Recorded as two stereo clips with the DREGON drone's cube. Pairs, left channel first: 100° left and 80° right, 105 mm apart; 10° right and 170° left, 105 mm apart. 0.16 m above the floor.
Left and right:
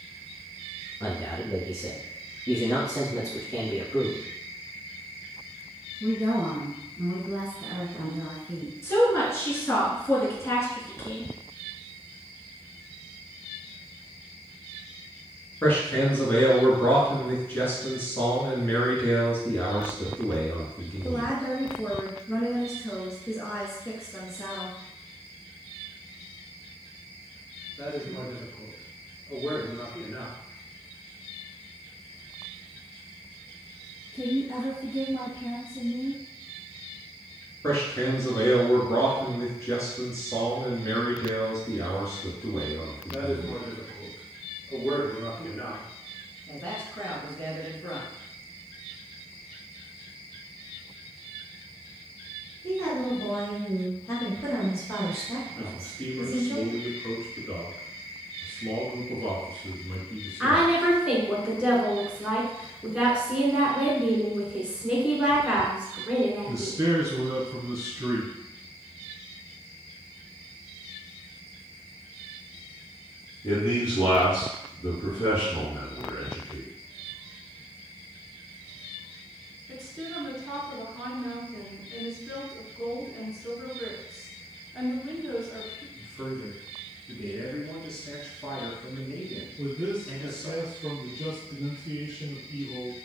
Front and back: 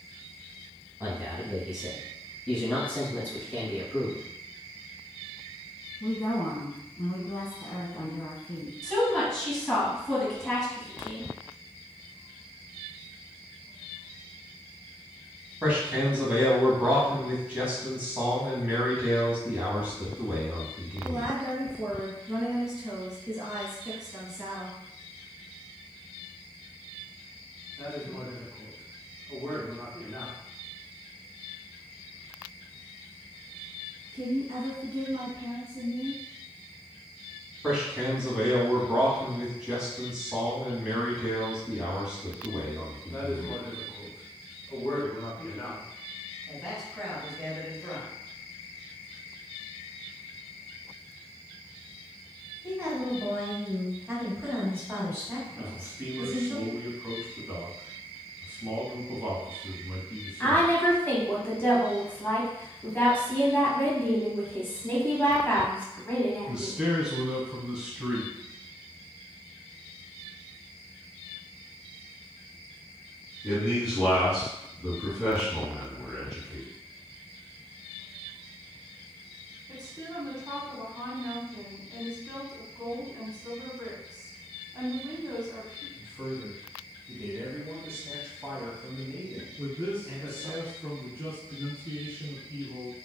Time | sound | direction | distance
1.0 | a man speaking | 130° left | 1.1 m
6.0 | a woman speaking | 10° right | 1.7 m
8.8 | a woman speaking | 70° left | 1.3 m
15.6 | a man speaking | 120° left | 1.1 m
21.0 | a woman speaking | 90° left | 1.2 m
27.8 | a woman speaking | 115° left | 1.1 m
34.1 | a woman speaking | 150° left | 1.8 m
37.6 | a man speaking | 95° left | 1.3 m
43.1 | a woman speaking | straight ahead | 1.9 m
46.5 | a man speaking | 70° left | 1.3 m
52.6 | a woman speaking | 120° left | 1.8 m
55.6 | a man speaking | 130° left | 1.1 m
60.4 | a woman speaking | 25° right | 1.0 m
66.5 | a man speaking | 115° right | 1.4 m
73.4 | a man speaking | 75° left | 1.5 m
79.7 | a woman speaking | 165° right | 1.2 m
86.0 | a man speaking | 175° left | 1.0 m
89.6 | a man speaking | 130° right | 1.9 m